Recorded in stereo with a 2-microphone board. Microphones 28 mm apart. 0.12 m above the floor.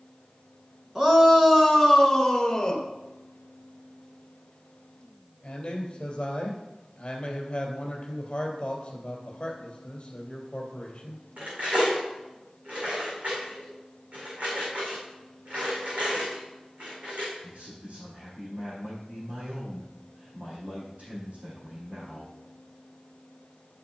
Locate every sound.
0.9 s a shout: 25° right (ahead or behind), 1.4 m; by 2.9 s 15° left (ahead or behind), 1.7 m
5.4 s a man speaking: 35° left (ahead or behind), 2.5 m
11.4 s cutlery clinking: 70° right (ahead or behind), 4.5 m
17.4 s a man speaking: 60° right (ahead or behind), 4 m